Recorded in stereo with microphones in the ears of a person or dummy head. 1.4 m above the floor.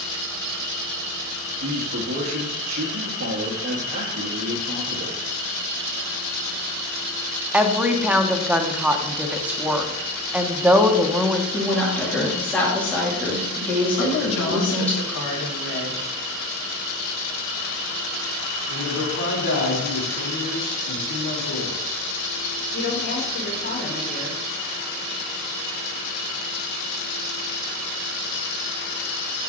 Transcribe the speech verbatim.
These precautions should be followed as accurately as possible. Every pound of gun cotton did its work, and though the ruin... He went up to her, sat beside her, gazed at her. Jaws took the card and read. When his reply died, he was ten years and two months old. You don't ask for your father, my dear.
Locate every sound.
1.6 s a man speaking: 70° right (ahead or behind), 1.1 m
7.5 s a woman speaking: 5° right (ahead or behind), 0.8 m
11.5 s a woman speaking: 10° left (ahead or behind), 2.5 m
14.0 s a woman speaking: 70° left (ahead or behind), 1.6 m
18.7 s a man speaking: 65° left (ahead or behind), 3.5 m
22.7 s a woman speaking: 65° left (ahead or behind), 2.5 m